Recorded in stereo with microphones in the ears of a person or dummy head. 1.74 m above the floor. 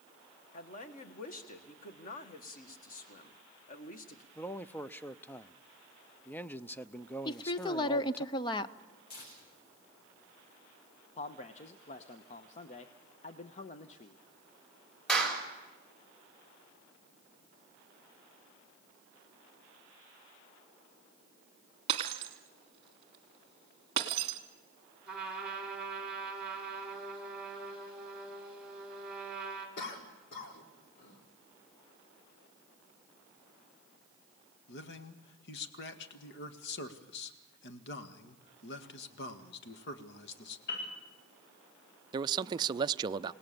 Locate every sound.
0.5 s a woman speaking: 50° left (ahead or behind), 1.6 m
4.3 s a man speaking: 10° left (ahead or behind), 0.6 m
7.2 s a woman speaking: 30° left (ahead or behind), 0.8 m
9.1 s tearing paper: 65° left (ahead or behind), 8 m
11.2 s a man speaking: 40° left (ahead or behind), 1.1 m
15.1 s a clap: 5° left (ahead or behind), 5 m
21.9 s breaking glass: 35° right (ahead or behind), 2 m
25.1 s a trumpet: 5° right (ahead or behind), 5 m
29.8 s a cough: 70° left (ahead or behind), 4 m
34.7 s a man speaking: 65° left (ahead or behind), 1.8 m
40.7 s a piano: 65° left (ahead or behind), 9.5 m
42.1 s a man speaking: 25° right (ahead or behind), 0.5 m